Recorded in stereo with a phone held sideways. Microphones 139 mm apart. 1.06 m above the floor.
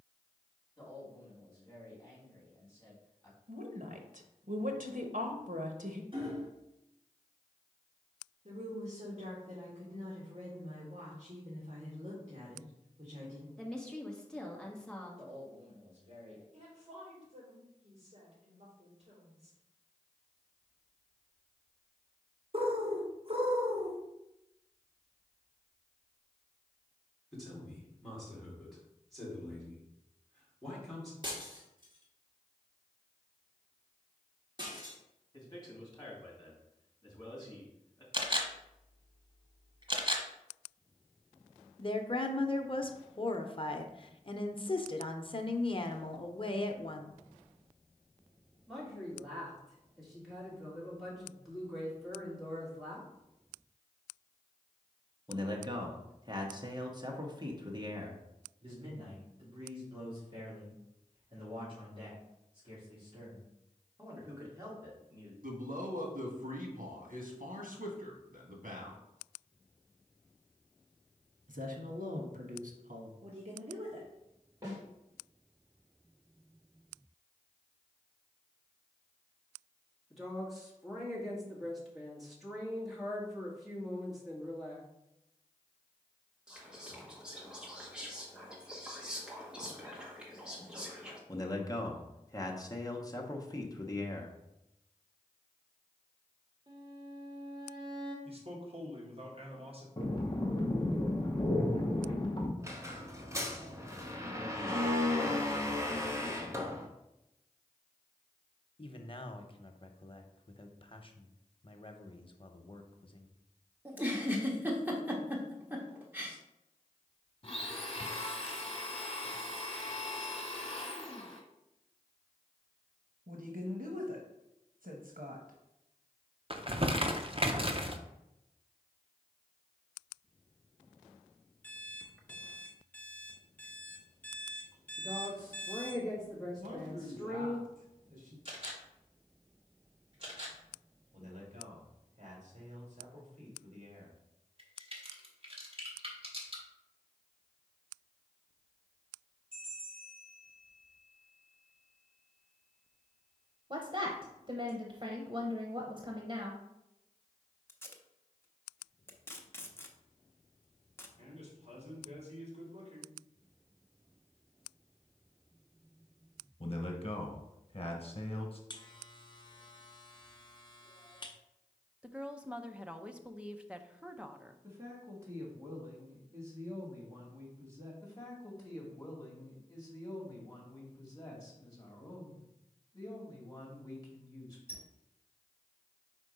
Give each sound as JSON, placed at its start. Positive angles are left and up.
{"t": 0.8, "sound": "a man speaking", "side_deg": 20, "distance_m": 3.0}
{"t": 3.5, "sound": "a woman speaking", "side_deg": -70, "distance_m": 1.0}
{"t": 6.1, "sound": "hammering", "side_deg": -40, "distance_m": 2.5}
{"t": 8.4, "sound": "a woman speaking", "side_deg": -50, "distance_m": 1.7}
{"t": 13.6, "sound": "a woman speaking", "side_deg": 5, "distance_m": 1.4}
{"t": 15.2, "sound": "a man speaking", "side_deg": -50, "distance_m": 3.0}
{"t": 16.5, "sound": "a woman speaking", "side_deg": -40, "distance_m": 3.5}
{"t": 22.5, "sound": "a bird", "side_deg": -45, "distance_m": 1.2}
{"t": 27.3, "sound": "a man speaking", "side_deg": 0, "distance_m": 3.0}
{"t": 31.2, "sound": "breaking glass", "side_deg": -35, "distance_m": 1.7}
{"t": 35.3, "sound": "a man speaking", "side_deg": 30, "distance_m": 2.5}
{"t": 38.1, "sound": "a camera shutter", "side_deg": -40, "distance_m": 1.1}
{"t": 41.8, "sound": "a woman speaking", "side_deg": 40, "distance_m": 0.7}
{"t": 48.7, "sound": "a man speaking", "side_deg": 0, "distance_m": 3.0}
{"t": 55.3, "sound": "a man speaking", "side_deg": -30, "distance_m": 1.2}
{"t": 58.6, "sound": "a man speaking", "side_deg": -40, "distance_m": 2.5}
{"t": 64.0, "sound": "a man speaking", "side_deg": -20, "distance_m": 2.0}
{"t": 65.4, "sound": "a man speaking", "side_deg": -75, "distance_m": 1.8}
{"t": 71.5, "sound": "a man speaking", "side_deg": -85, "distance_m": 1.2}
{"t": 73.2, "sound": "a woman speaking", "side_deg": -50, "distance_m": 1.1}
{"t": 74.6, "sound": "a snare drum", "side_deg": -25, "distance_m": 3.5}
{"t": 80.1, "sound": "a woman speaking", "side_deg": 0, "distance_m": 2.0}
{"t": 86.5, "sound": "whispering", "side_deg": -5, "distance_m": 1.1}
{"t": 91.3, "sound": "a man speaking", "side_deg": 25, "distance_m": 1.0}
{"t": 96.7, "sound": "a violin", "side_deg": -35, "distance_m": 1.3}
{"t": 98.2, "sound": "a man speaking", "side_deg": -45, "distance_m": 1.5}
{"t": 100.0, "sound": "breathing", "side_deg": 30, "distance_m": 1.0}
{"t": 102.6, "sound": "a squeak", "side_deg": -20, "distance_m": 0.9}
{"t": 108.8, "sound": "a man speaking", "side_deg": 40, "distance_m": 0.7}
{"t": 113.8, "sound": "a giggle", "side_deg": -15, "distance_m": 1.1}
{"t": 117.4, "sound": "a blender", "side_deg": 45, "distance_m": 1.4}
{"t": 123.3, "sound": "a woman speaking", "side_deg": -80, "distance_m": 0.9}
{"t": 126.5, "sound": "crumpling", "side_deg": -40, "distance_m": 0.6}
{"t": 131.6, "sound": "an alarm clock", "side_deg": 10, "distance_m": 1.1}
{"t": 135.0, "sound": "a woman speaking", "side_deg": 0, "distance_m": 1.8}
{"t": 136.6, "sound": "a man speaking", "side_deg": -65, "distance_m": 2.5}
{"t": 138.4, "sound": "a camera shutter", "side_deg": -40, "distance_m": 3.5}
{"t": 141.1, "sound": "a man speaking", "side_deg": -60, "distance_m": 2.5}
{"t": 144.6, "sound": "a crack", "side_deg": -45, "distance_m": 1.4}
{"t": 149.5, "sound": "a bell", "side_deg": -70, "distance_m": 2.0}
{"t": 153.7, "sound": "a woman speaking", "side_deg": -35, "distance_m": 0.8}
{"t": 157.7, "sound": "tape being pulled", "side_deg": 15, "distance_m": 0.7}
{"t": 161.2, "sound": "a man speaking", "side_deg": -50, "distance_m": 3.0}
{"t": 166.6, "sound": "a man speaking", "side_deg": 45, "distance_m": 1.1}
{"t": 168.7, "sound": "a buzzer", "side_deg": 30, "distance_m": 0.6}
{"t": 172.0, "sound": "a woman speaking", "side_deg": -10, "distance_m": 0.6}
{"t": 174.6, "sound": "a man speaking", "side_deg": -20, "distance_m": 1.5}
{"t": 178.0, "sound": "a man speaking", "side_deg": 25, "distance_m": 2.0}
{"t": 184.7, "sound": "a squeak", "side_deg": 50, "distance_m": 1.3}